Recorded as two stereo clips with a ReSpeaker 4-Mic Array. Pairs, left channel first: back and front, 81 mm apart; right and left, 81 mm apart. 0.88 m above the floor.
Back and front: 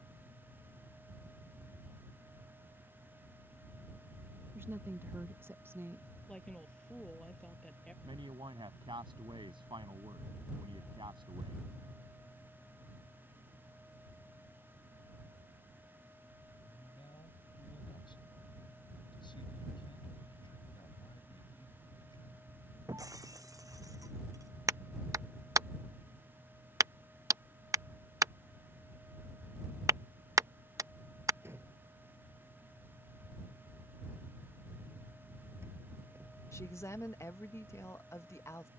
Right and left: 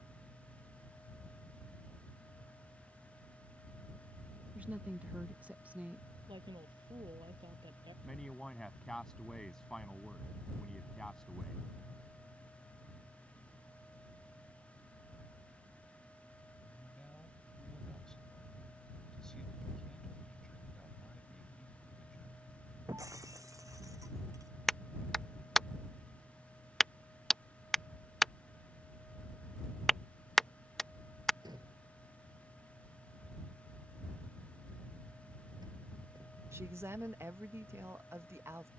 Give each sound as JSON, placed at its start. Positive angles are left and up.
{"t": 4.5, "sound": "a woman speaking", "azimuth_deg": 30}
{"t": 6.3, "sound": "a woman speaking", "azimuth_deg": 100}
{"t": 8.0, "sound": "a man speaking", "azimuth_deg": -5}
{"t": 16.6, "sound": "a man speaking", "azimuth_deg": -170}
{"t": 22.9, "sound": "breaking glass", "azimuth_deg": 45}
{"t": 24.7, "sound": "a clap", "azimuth_deg": -5}
{"t": 31.4, "sound": "a door slam", "azimuth_deg": 60}
{"t": 36.5, "sound": "a woman speaking", "azimuth_deg": 140}